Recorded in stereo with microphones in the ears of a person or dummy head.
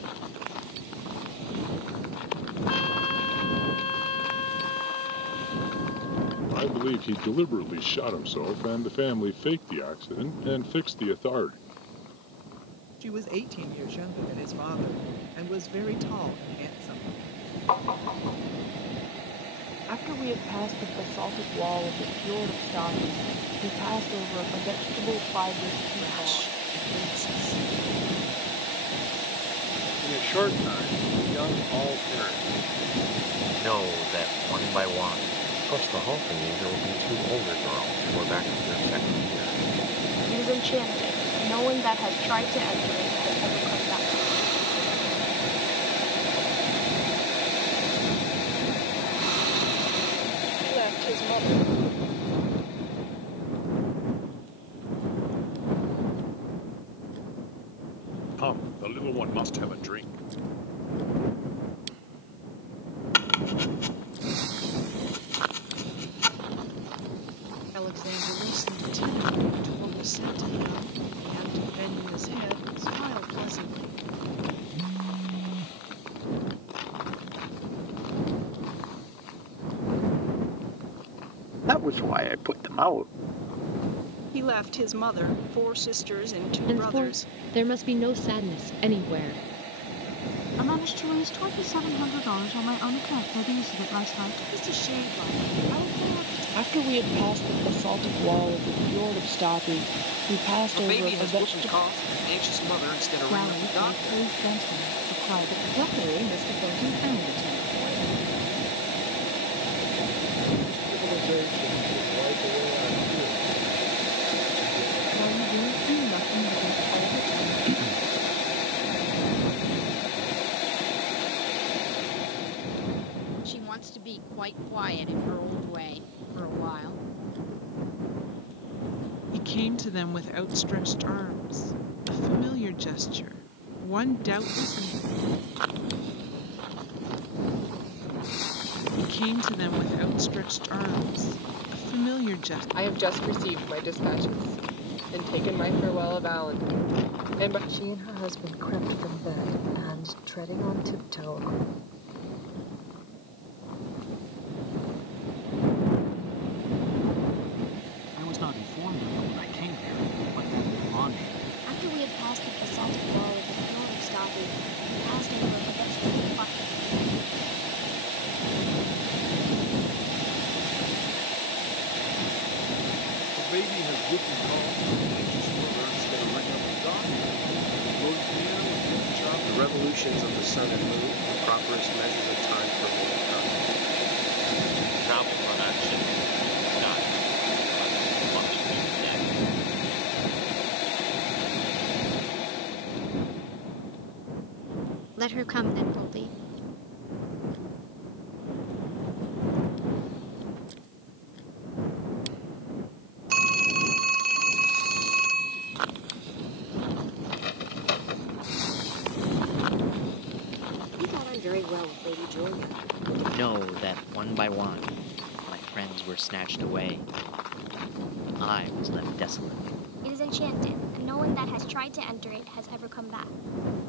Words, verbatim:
I believe he deliberately shot himself, and the family faked the accident and fixed the authority. She was eighteen years younger than his father, and was very tall and handsome. After we had passed the basaltic wall of the fjord of Stavros, we passed over a vegetable fibrous peat bog. In a short time, the young all perished. Know that one by one, plus the halting there will be two older girls who are back to their second year. It is enchanted. No one that has tried to enter it has ever come back. He left his mother. Come, the little one must have a drink. Alexander listened attentively to what was said to him, and, bending his head, smiled pleasantly. That was why I put them out. He left his mother, four sisters, and two and brothers. There must be no sadness anywhere. I managed to raise twenty-seven hundred dollars on my own account by the use of it last night. Just a shade, Father. I will pay off. After we had passed the basaltic wall of the fjord of Stapi, we passed the over baby a has whooping cough, an anxious mother instead of ringing the doctor. Sent him for private. Luckily, Mister Thornton found a tenant for him. Civilization should wipe away our fears. While you will do nothing but make all the time. She wants to be quite quiet in her old way for a while. He came to them with outstretched arms, a familiar gesture, one doubtless in... He came to them with outstretched arms, a familiar gesture. I have just received my dispatches, and taken my farewell of Alan. And by... She and her husband crept from bed, and, treading on tiptoe, not informed of it when I came here, but that Milani. After we had passed the basaltic wall of the fjord of Stapi, we passed over a vegetable fi- The baby has whooping cough, an anxious mother instead of ringing up the doctor. Go to the piano and pick the child. The revolutions of the sun and moon, the properest measures of time for mankind. Travels on our ships through the skies. Longitude deck. Let her come then, Volpe. He got on very well with Lady Julia. Know that one by one, my friends were snatched away. I was left desolate. It is enchanted, and no one that has tried to enter it has ever come back.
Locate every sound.
2.7 s a trumpet: 35° left (ahead or behind)
6.5 s a man speaking: 30° left (ahead or behind)
13.0 s a woman speaking: 70° right (ahead or behind)
17.7 s tapping: 40° left (ahead or behind)
19.9 s a woman speaking: 10° right (ahead or behind)
26.0 s a woman speaking: 60° right (ahead or behind)
30.0 s a man speaking: 10° left (ahead or behind)
33.6 s a man speaking: centre (ahead or behind)
35.7 s a man speaking: 10° right (ahead or behind)
40.3 s a woman speaking: centre (ahead or behind)
44.1 s snoring: 60° right (ahead or behind)
50.6 s a woman speaking: 45° left (ahead or behind)
58.4 s a man speaking: 50° left (ahead or behind)
63.1 s chopping: 10° left (ahead or behind)
67.7 s a woman speaking: 70° right (ahead or behind)
74.7 s a phone buzzing: 85° right
81.7 s a man speaking: 15° right (ahead or behind)
84.3 s a woman speaking: 80° right
86.7 s a woman speaking: 45° right (ahead or behind)
90.6 s a woman speaking: 80° left
94.5 s a woman speaking: 80° right
96.5 s a woman speaking: 30° right (ahead or behind)
100.7 s a man speaking: 75° left (ahead or behind)
103.3 s a woman speaking: 75° left (ahead or behind)
105.8 s a woman speaking: 50° right (ahead or behind)
110.9 s a man speaking: 50° right (ahead or behind)
115.2 s a woman speaking: 65° left (ahead or behind)
117.7 s throat clearing: 30° right (ahead or behind)
123.5 s a woman speaking: 60° left (ahead or behind)
129.3 s a woman speaking: 60° left (ahead or behind)
139.0 s a woman speaking: 50° left (ahead or behind)
142.8 s a woman speaking: 20° left (ahead or behind)
147.7 s a woman speaking: 20° left (ahead or behind)
158.2 s a man speaking: 55° right (ahead or behind)
161.7 s a woman speaking: 65° right (ahead or behind)
173.3 s a man speaking: 50° left (ahead or behind)
179.5 s a man speaking: 55° right (ahead or behind)
184.8 s a man speaking: 75° right (ahead or behind)
195.2 s a woman speaking: 70° right (ahead or behind)
203.3 s a phone ringing: 40° right (ahead or behind)
207.3 s a rattle: 55° left (ahead or behind)
211.0 s a woman speaking: 55° right (ahead or behind)
213.3 s a man speaking: 50° left (ahead or behind)
220.0 s a woman speaking: 85° right